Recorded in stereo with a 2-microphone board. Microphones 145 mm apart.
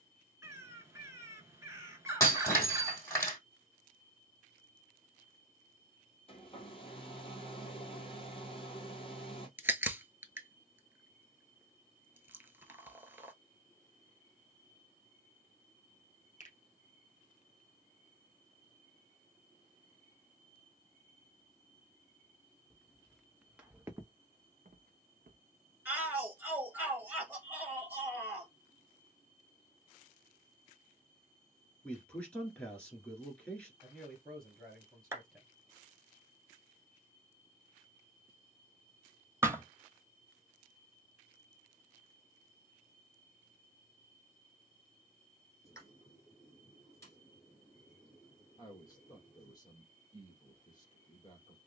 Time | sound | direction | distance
0.4 | a bird | 20° right (ahead or behind) | 1.2 m
2.2 | breaking glass | 15° left (ahead or behind) | 2.5 m
6.3 | a hair dryer | 35° left (ahead or behind) | 1.2 m
9.6 | a crack | 15° right (ahead or behind) | 0.6 m
16.4 | a finger snap | 50° left (ahead or behind) | 2.0 m
22.7 | footsteps | 10° left (ahead or behind) | 1.5 m
25.9 | a shout | 15° right (ahead or behind) | 1.6 m
31.8 | a man speaking | 10° left (ahead or behind) | 1.6 m
33.8 | a man speaking | centre (ahead or behind) | 2 m
35.1 | a clap | 20° right (ahead or behind) | 1.4 m
39.4 | a thud | 20° right (ahead or behind) | 1.0 m
45.6 | a pop | 20° left (ahead or behind) | 1.5 m
48.6 | a man speaking | 25° left (ahead or behind) | 1.8 m